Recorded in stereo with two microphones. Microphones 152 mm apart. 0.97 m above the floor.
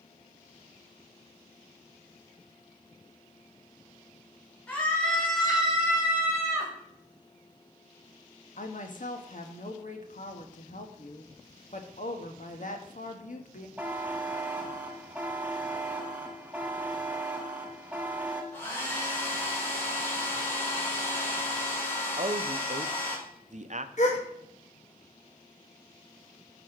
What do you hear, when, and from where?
4.7 s a scream: 10° left (ahead or behind), 3.5 m; by 6.7 s 25° right (ahead or behind), 2.5 m
8.6 s a woman speaking: 60° left (ahead or behind), 1.0 m
13.8 s a buzzer: 10° right (ahead or behind), 1.0 m
18.5 s a hair dryer: 15° left (ahead or behind), 2 m
22.2 s a man speaking: 50° right (ahead or behind), 0.6 m
24.0 s a gasp: 50° left (ahead or behind), 1.5 m